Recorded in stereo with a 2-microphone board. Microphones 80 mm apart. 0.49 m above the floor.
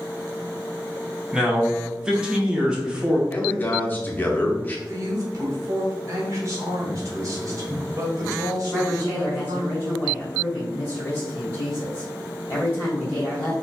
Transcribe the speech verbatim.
Now, fifteen years before, and the gods together, the youth put forth anxious arms to assist him, but the tall Reverend Taylor has an original way of proving Mister Isty of Jesus. Every time we date our love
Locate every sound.
1.3 s a man speaking: 10° right (ahead or behind), 0.7 m
3.3 s a man speaking: 25° left (ahead or behind), 0.7 m
4.9 s a man speaking: 45° right (ahead or behind), 1.3 m
8.7 s a woman speaking: 20° left (ahead or behind), 2.0 m